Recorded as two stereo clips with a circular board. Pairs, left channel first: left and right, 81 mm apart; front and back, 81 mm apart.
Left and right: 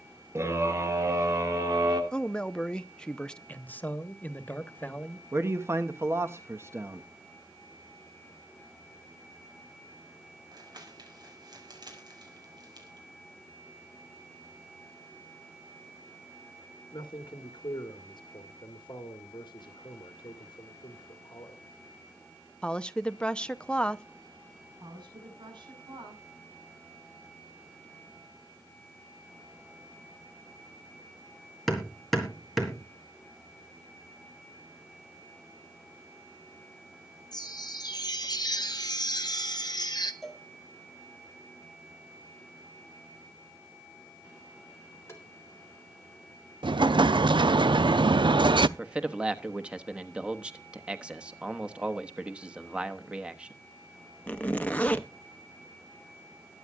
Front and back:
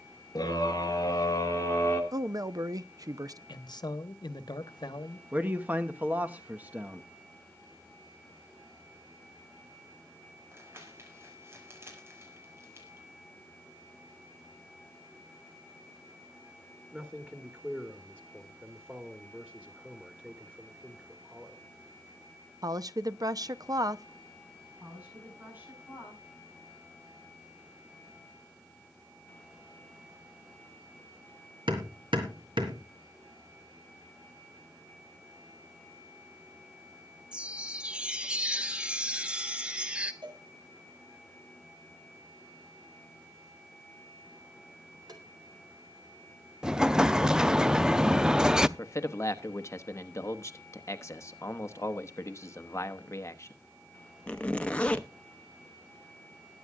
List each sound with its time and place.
0.3 s a scream: 40° right, 4.5 m; by 2.0 s 55° right, 4 m
2.1 s a man speaking: 165° left, 0.6 m
3.5 s a man speaking: 20° left, 1.1 m
5.3 s a man speaking: 125° right, 1.0 m
10.5 s crumpling: 120° right, 5.5 m
16.9 s a man speaking: 110° left, 1.7 m
22.6 s a woman speaking: 165° left, 0.6 m
24.8 s a woman speaking: 110° right, 8 m
31.7 s hammering: straight behind, 3.5 m
37.3 s a chime: 105° left, 1.1 m
40.2 s a cowbell: 175° left, 1.9 m
45.1 s tapping: 145° left, 3.5 m
46.6 s an explosion: 100° right, 0.5 m
48.8 s a man speaking: 20° right, 1.1 m
54.3 s a zipper: 50° left, 0.9 m